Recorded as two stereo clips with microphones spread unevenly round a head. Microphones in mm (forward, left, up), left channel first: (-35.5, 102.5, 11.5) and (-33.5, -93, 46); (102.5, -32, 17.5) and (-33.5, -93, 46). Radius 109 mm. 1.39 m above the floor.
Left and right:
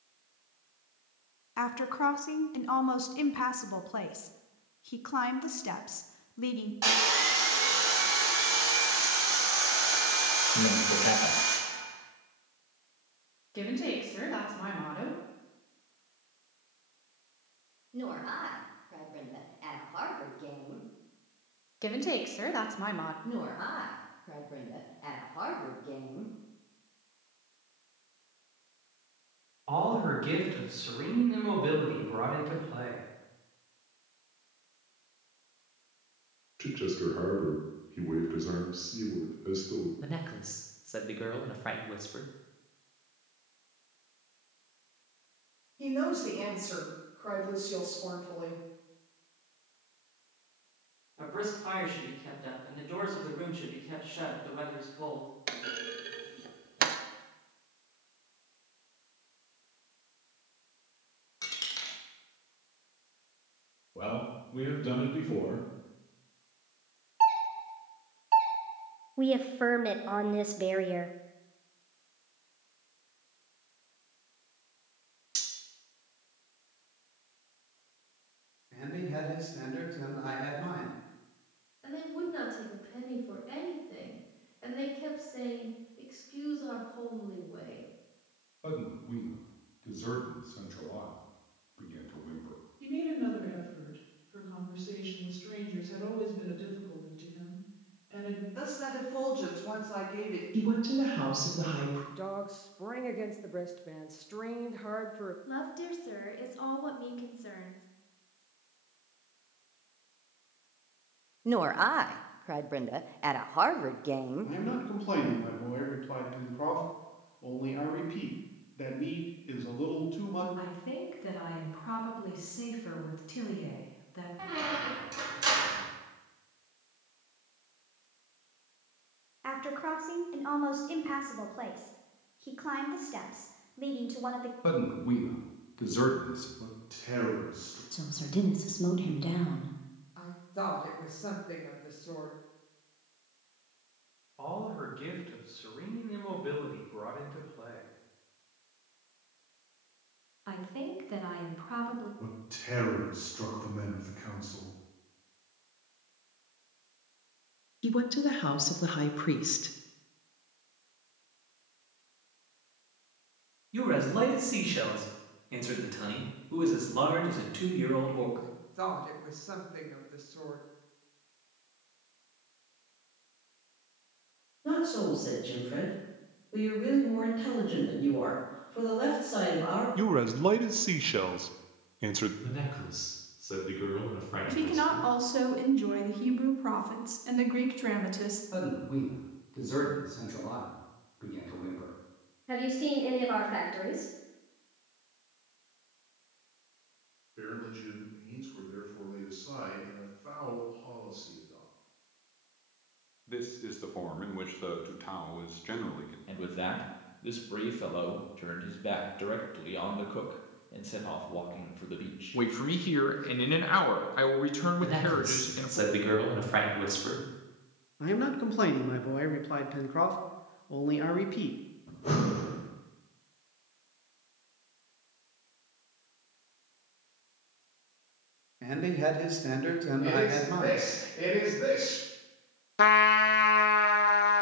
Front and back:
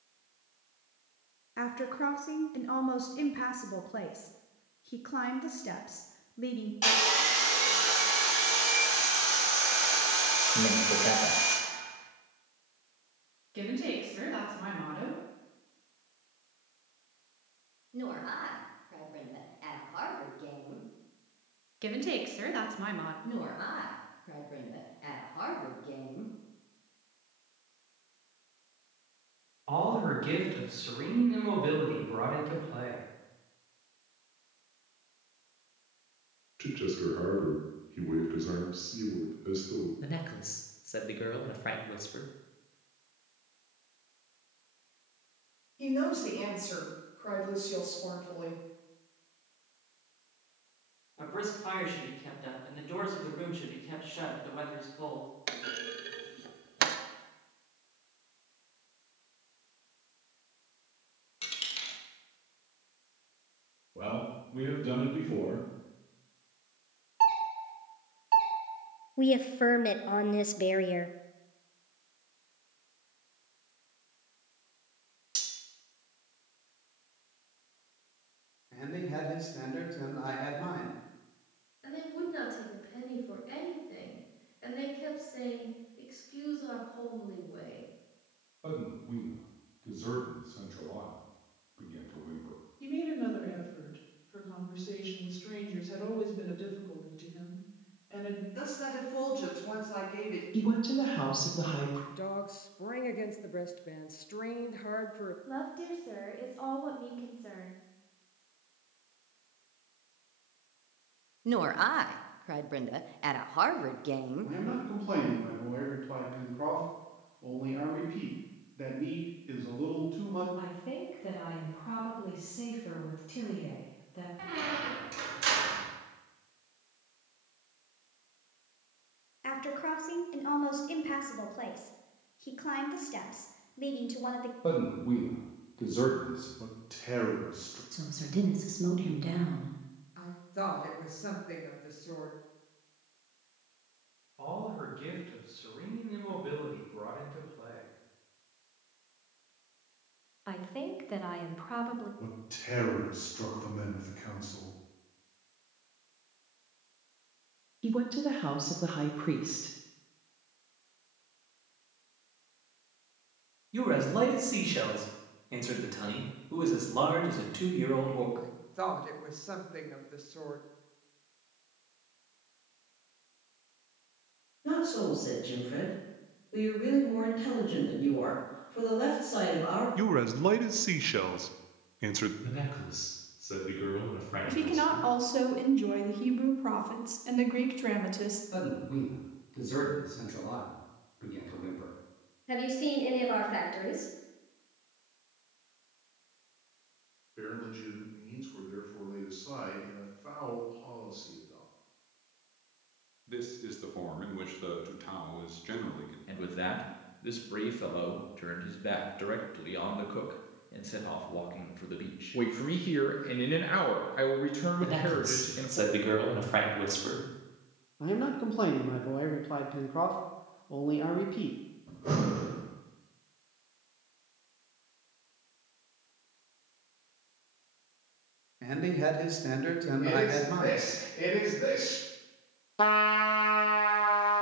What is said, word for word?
After crossing an almost impassable place, he climbed the steps leading. I'm gonna put that back. Give and take, sir. That's my motto. Nor I, Reverend, at a Harvard game. Give and take, sir. That's my motto. Nor I, Reverend, at a Harvard game. All her gift of serene immobility brought into play. Chichester Harbor, he waved his arms seaward as though... The necklace, said the girl in a frightened whisper. He knows the answer, cried Lucille scornfully. A brisk fire should be kept up, and the doors of the room should be kept shut if the weather is cold. Well, we have done it before. We affirm it on this barrier. Andy had his standards and I had mine. And they would not take a penny for anything. And they kept saying, excuse our homely way. Suddenly Weena, deserting the central aisle, began to whimper. He made another effort, for conversation with strangers had always been a difficulty to him, and admitted just that effulgence once I gave it. He went to the house of the high priest. Dog sprang against the breastband, strained hard for... Love, dear sir, is all what me concerns. Nor I, cried Brenda, at a Harvard game. I'm not complaining, my boy, replied Pencroft. Only I repeat, that meat is a little too much. I think that I am probably safer with Tillier than... After crossing an almost impassable place, he climbed the steps leading to one of the... Suddenly Weena, deserting the... What terror... So Sardinus smote him down. I thought it was something of the sort. All her gift of serene immobility brought into play. I think that I am probably... What terror struck the men of the council. He went to the house of the high priest. You're as light as seashells, answered the tunny, who was as large as a two-year-old horse. I thought it was something of the sort. Not so, said Jimfred. We are really more intelligent than you are, for the left side of our... You are as light as seashells, answered the necklace, said the girl in a frightened whisper. If he cannot also enjoy the Hebrew prophets and the Greek dramatists... Suddenly Weena, deserting the central aisle, began to whimper. Have you seen any of our factories? Fair and legitimate means were therefore laid aside and a foul policy adopted. This is the form in which the tutao is generally... And with that, this brave fellow turned his back directly on the cook and set off walking for the beach. Wait for me here, and in an hour I will return with the carriages and... said the girl in a frightened whisper. I am not complaining, my boy, replied Pencroft. Only I repeat. Andy had his standards and I had mine. It is this! It is this!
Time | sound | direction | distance
1.6 | a woman speaking | 75° left | 0.5 m
6.8 | sawing | 15° right | 3.5 m
10.6 | a man speaking | 75° left | 1.2 m
13.5 | a woman speaking | 165° left | 2.5 m
17.9 | a woman speaking | 145° right | 2.5 m
21.8 | a woman speaking | 165° left | 1.0 m
23.2 | a woman speaking | 15° left | 1.3 m
29.7 | a man speaking | 145° right | 4.5 m
36.6 | a man speaking | 160° right | 3.5 m
40.0 | a man speaking | 5° left | 1.0 m
45.8 | a woman speaking | 15° right | 5.5 m
51.2 | a man speaking | 25° right | 5 m
55.5 | a clunk | 135° right | 0.7 m
61.4 | a dropped coin | 15° left | 0.6 m
64.0 | a man speaking | 150° left | 2.5 m
67.2 | a doorbell | 140° right | 2 m
69.2 | a woman speaking | 5° right | 0.5 m
75.3 | cutlery clinking | 105° right | 1.1 m
78.7 | a man speaking | 40° right | 4.5 m
81.8 | a woman speaking | 10° left | 4 m
88.6 | a man speaking | 140° left | 3.5 m
92.8 | a woman speaking | 45° right | 4.5 m
98.5 | a woman speaking | 5° left | 4 m
100.5 | a woman speaking | 35° right | 1.7 m
102.1 | a woman speaking | 5° right | 0.7 m
105.5 | a woman speaking | 105° left | 1.2 m
111.5 | a woman speaking | 170° right | 0.5 m
114.4 | a man speaking | 145° left | 2.0 m
120.6 | a woman speaking | 75° left | 1.8 m
124.4 | a squeak | 160° right | 1.8 m
129.4 | a woman speaking | 5° right | 1.2 m
134.6 | a man speaking | 95° left | 1.5 m
136.6 | a man speaking | 65° right | 1.4 m
137.9 | a woman speaking | 155° left | 1.4 m
140.2 | a woman speaking | 25° left | 2 m
144.4 | a man speaking | straight behind | 2.5 m
150.5 | a woman speaking | 60° right | 1.7 m
152.2 | a man speaking | 10° right | 3.5 m
157.8 | a woman speaking | 120° left | 0.8 m
163.7 | a man speaking | 90° right | 3.5 m
168.3 | a woman speaking | 70° right | 1.7 m
174.6 | a woman speaking | 5° left | 5 m
180.0 | a man speaking | 155° right | 0.6 m
182.4 | a man speaking | 15° left | 4 m
184.5 | a woman speaking | 115° right | 1.5 m
188.5 | a man speaking | 10° left | 5 m
192.5 | a woman speaking | 5° right | 2.5 m
197.4 | a man speaking | 60° right | 4.5 m
203.3 | a man speaking | 170° left | 1.2 m
206.3 | a man speaking | 30° left | 1.2 m
212.3 | a man speaking | 75° left | 0.7 m
214.8 | a man speaking | 115° right | 2.5 m
218.0 | a man speaking | 80° left | 0.7 m
221.9 | breathing | 150° left | 3 m
228.6 | a man speaking | 140° right | 1.4 m
230.0 | a man speaking | 15° left | 4 m
232.8 | a trumpet | 75° left | 0.6 m